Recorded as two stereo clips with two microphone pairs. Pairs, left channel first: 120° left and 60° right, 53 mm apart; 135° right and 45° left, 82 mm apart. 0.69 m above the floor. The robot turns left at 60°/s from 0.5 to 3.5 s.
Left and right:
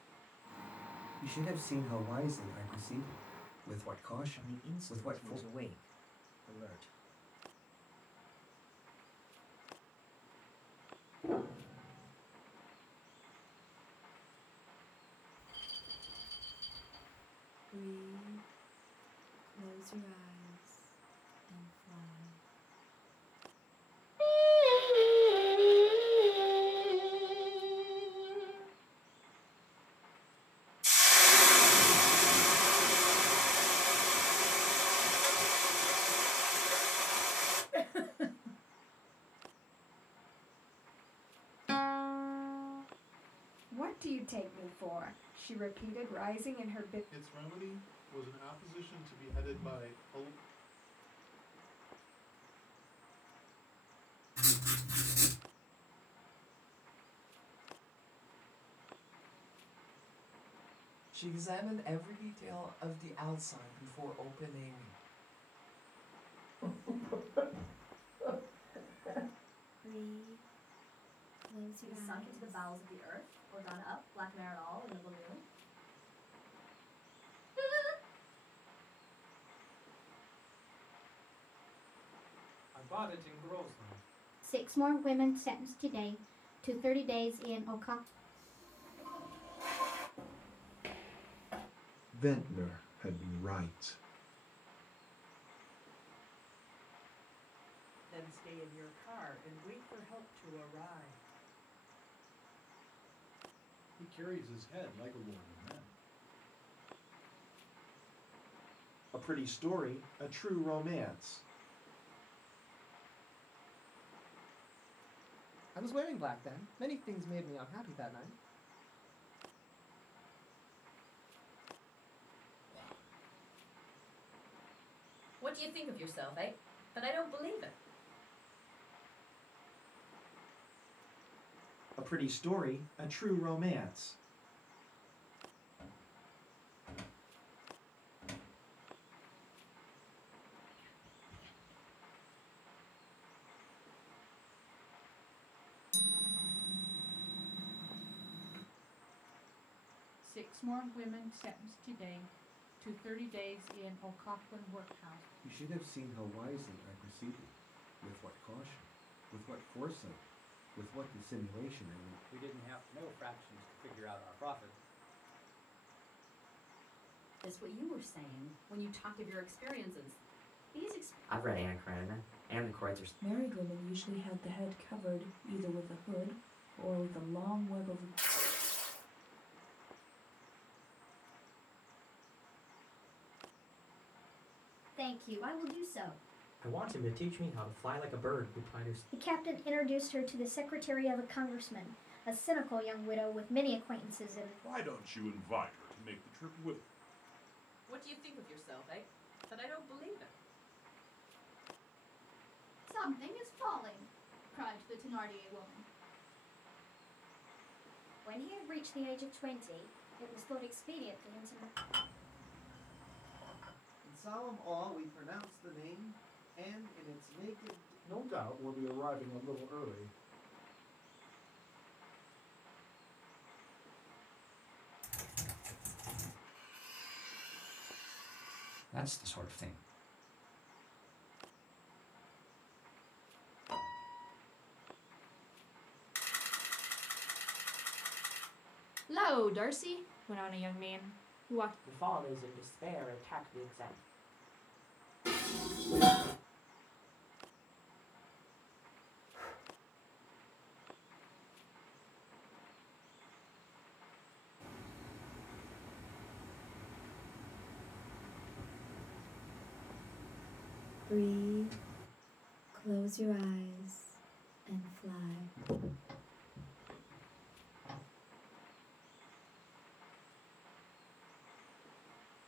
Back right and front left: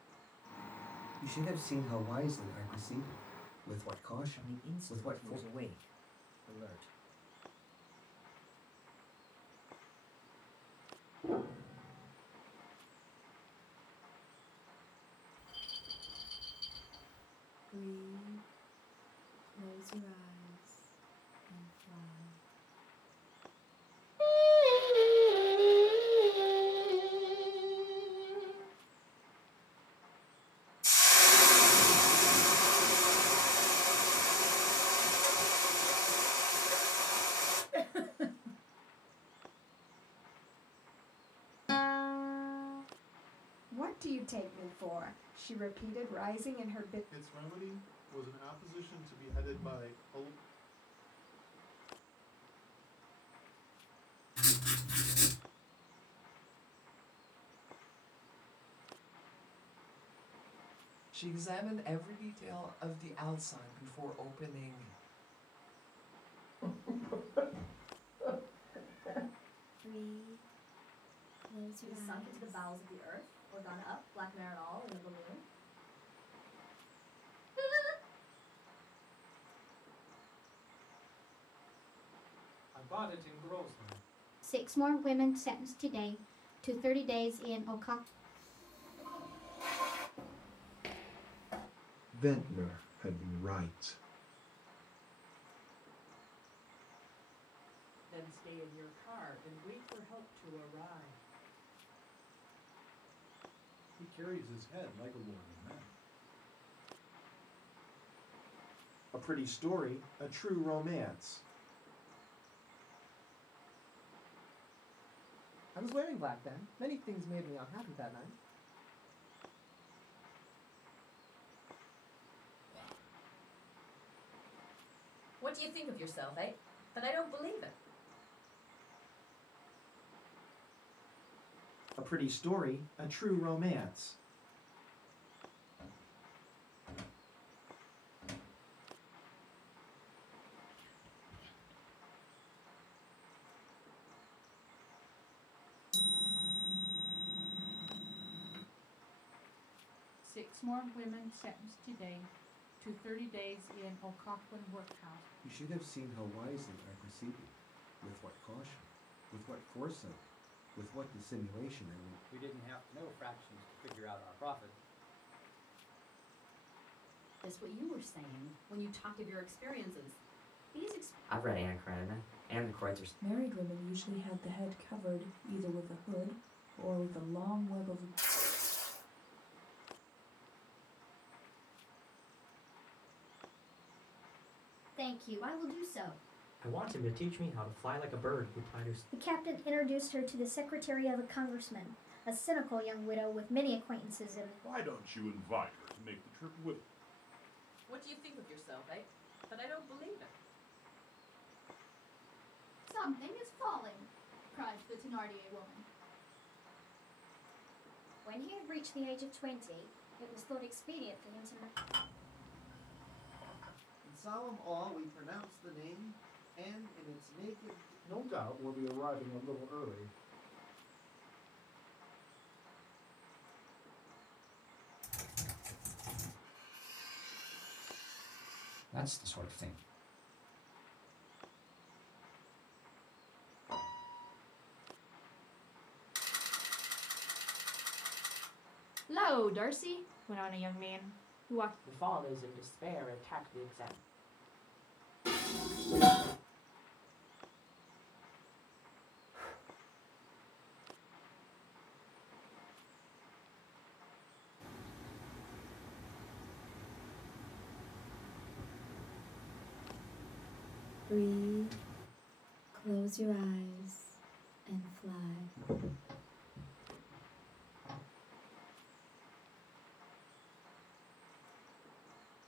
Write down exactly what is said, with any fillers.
You should have seen how wisely I proceeded. With what caution, the instant with what he was awake, alert. Breathe, close your eyes, and fly. What do you take me for? She repeated, rising in her bit. Its remedy was an opposition to be headed by... She examined every detail of the outside before opening. Breathe. He was sunk into the bowels of the earth, or gone up, Black Mare and all, in the balloon. I bought it in Grosvenor. Six more women sentenced today to thirty days in Okak. Ventnor had been right. Then stay in your car and wait for help to arrive. He carries his head like a warrior man. A pretty story, a true romance. I was wearing black then. Many things made me unhappy that night. What do you think of yourself, eh? But I don't believe it. A pretty story, a true romance. Six more women sentenced today to thirty days in Occoquan workhouse. You should have seen how wisely I proceeded. With what caution, with what foresight, with what dissimulation I went. We didn't have to know fractions to figure out our profit. That's what you were saying when you talked of your experiences. These ex I've read Anna Karenina and the Kreuzers. Married women usually had the head covered either with a hood or with a long web of... Thank you, I will do so. I want him to teach me how to fly like a bird, replied her. The captain introduced her to the secretary of a congressman, a cynical young widow with many acquaintances in... Why don't you invite her to make the trip with you? What do you think of yourself, eh? But I don't believe it. Something is falling, cried the Thénardier woman. When he had reached the age of twenty, it was thought expedient for him to... In solemn awe we pronounce the name, and in its naked... No doubt we'll be arriving a little early. That's the sort of thing. Hello, Darcy, went on a young man who walked. The fathers in despair attacked the exam. Breathe, close your eyes, and fly.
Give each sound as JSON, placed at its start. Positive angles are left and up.
{"t": 1.2, "sound": "a man speaking", "azimuth_deg": 0, "distance_m": 1.0}
{"t": 4.4, "sound": "a man speaking", "azimuth_deg": 70, "distance_m": 0.6}
{"t": 11.2, "sound": "a piano", "azimuth_deg": 20, "distance_m": 0.7}
{"t": 15.4, "sound": "a rattle", "azimuth_deg": -35, "distance_m": 1.8}
{"t": 17.7, "sound": "a woman speaking", "azimuth_deg": -150, "distance_m": 1.1}
{"t": 24.2, "sound": "singing", "azimuth_deg": 5, "distance_m": 1.6}
{"t": 30.8, "sound": "frying", "azimuth_deg": -140, "distance_m": 1.3}
{"t": 37.7, "sound": "a giggle", "azimuth_deg": 95, "distance_m": 0.6}
{"t": 41.7, "sound": "a guitar", "azimuth_deg": -125, "distance_m": 0.6}
{"t": 43.7, "sound": "a woman speaking", "azimuth_deg": -10, "distance_m": 0.8}
{"t": 47.1, "sound": "a man speaking", "azimuth_deg": -175, "distance_m": 1.3}
{"t": 49.3, "sound": "a splash", "azimuth_deg": 15, "distance_m": 0.6}
{"t": 54.4, "sound": "writing", "azimuth_deg": -50, "distance_m": 2.0}
{"t": 61.1, "sound": "a woman speaking", "azimuth_deg": -55, "distance_m": 1.4}
{"t": 66.6, "sound": "laughter", "azimuth_deg": -80, "distance_m": 0.7}
{"t": 69.8, "sound": "a woman speaking", "azimuth_deg": -70, "distance_m": 1.0}
{"t": 71.8, "sound": "a woman speaking", "azimuth_deg": -20, "distance_m": 1.7}
{"t": 77.6, "sound": "singing", "azimuth_deg": -5, "distance_m": 1.9}
{"t": 82.7, "sound": "a man speaking", "azimuth_deg": -15, "distance_m": 1.5}
{"t": 84.4, "sound": "a woman speaking", "azimuth_deg": -40, "distance_m": 0.9}
{"t": 88.1, "sound": "a toilet flushing", "azimuth_deg": -50, "distance_m": 1.9}
{"t": 90.2, "sound": "footsteps", "azimuth_deg": -25, "distance_m": 0.9}
{"t": 92.1, "sound": "a man speaking", "azimuth_deg": 100, "distance_m": 0.6}
{"t": 98.1, "sound": "a woman speaking", "azimuth_deg": -15, "distance_m": 1.7}
{"t": 104.0, "sound": "a man speaking", "azimuth_deg": 10, "distance_m": 0.8}
{"t": 109.1, "sound": "a man speaking", "azimuth_deg": -175, "distance_m": 0.8}
{"t": 115.8, "sound": "a man speaking", "azimuth_deg": 30, "distance_m": 0.6}
{"t": 122.7, "sound": "whispering", "azimuth_deg": 110, "distance_m": 1.4}
{"t": 125.4, "sound": "a woman speaking", "azimuth_deg": -100, "distance_m": 1.0}
{"t": 132.0, "sound": "a man speaking", "azimuth_deg": 175, "distance_m": 1.0}
{"t": 135.8, "sound": "a cupboard door", "azimuth_deg": 170, "distance_m": 1.1}
{"t": 140.7, "sound": "whispering", "azimuth_deg": -75, "distance_m": 1.4}
{"t": 145.9, "sound": "a chime", "azimuth_deg": 150, "distance_m": 0.7}
{"t": 150.2, "sound": "a woman speaking", "azimuth_deg": -95, "distance_m": 0.8}
{"t": 155.4, "sound": "a man speaking", "azimuth_deg": -60, "distance_m": 0.6}
{"t": 162.3, "sound": "a man speaking", "azimuth_deg": -75, "distance_m": 0.7}
{"t": 167.4, "sound": "a woman speaking", "azimuth_deg": -15, "distance_m": 1.8}
{"t": 171.3, "sound": "a man speaking", "azimuth_deg": -40, "distance_m": 1.8}
{"t": 173.2, "sound": "a woman speaking", "azimuth_deg": -5, "distance_m": 0.7}
{"t": 178.2, "sound": "tearing paper", "azimuth_deg": -175, "distance_m": 0.8}
{"t": 185.0, "sound": "a woman speaking", "azimuth_deg": -75, "distance_m": 1.4}
{"t": 186.6, "sound": "a man speaking", "azimuth_deg": -35, "distance_m": 1.6}
{"t": 189.1, "sound": "a woman speaking", "azimuth_deg": 80, "distance_m": 0.7}
{"t": 194.6, "sound": "a man speaking", "azimuth_deg": 15, "distance_m": 0.7}
{"t": 197.9, "sound": "a woman speaking", "azimuth_deg": 40, "distance_m": 1.1}
{"t": 202.9, "sound": "a woman speaking", "azimuth_deg": -145, "distance_m": 1.1}
{"t": 208.2, "sound": "a man speaking", "azimuth_deg": -5, "distance_m": 2.0}
{"t": 211.8, "sound": "dishes clattering", "azimuth_deg": -20, "distance_m": 1.8}
{"t": 214.0, "sound": "a man speaking", "azimuth_deg": -35, "distance_m": 0.8}
{"t": 218.0, "sound": "a man speaking", "azimuth_deg": -50, "distance_m": 2.0}
{"t": 225.0, "sound": "typing on a keyboard", "azimuth_deg": -5, "distance_m": 1.9}
{"t": 226.4, "sound": "cutlery clinking", "azimuth_deg": 0, "distance_m": 1.6}
{"t": 228.9, "sound": "a man speaking", "azimuth_deg": 45, "distance_m": 1.0}
{"t": 233.7, "sound": "a piano", "azimuth_deg": -165, "distance_m": 0.7}
{"t": 236.2, "sound": "a camera shutter", "azimuth_deg": 75, "distance_m": 0.8}
{"t": 239.1, "sound": "a woman speaking", "azimuth_deg": -150, "distance_m": 0.5}
{"t": 241.8, "sound": "a woman speaking", "azimuth_deg": -80, "distance_m": 0.9}
{"t": 245.2, "sound": "dishes clattering", "azimuth_deg": -20, "distance_m": 1.2}
{"t": 249.3, "sound": "breathing", "azimuth_deg": 105, "distance_m": 0.8}
{"t": 254.6, "sound": "a hiss", "azimuth_deg": -45, "distance_m": 1.2}
{"t": 261.1, "sound": "a woman speaking", "azimuth_deg": -55, "distance_m": 1.9}
{"t": 265.6, "sound": "a crack", "azimuth_deg": -10, "distance_m": 1.7}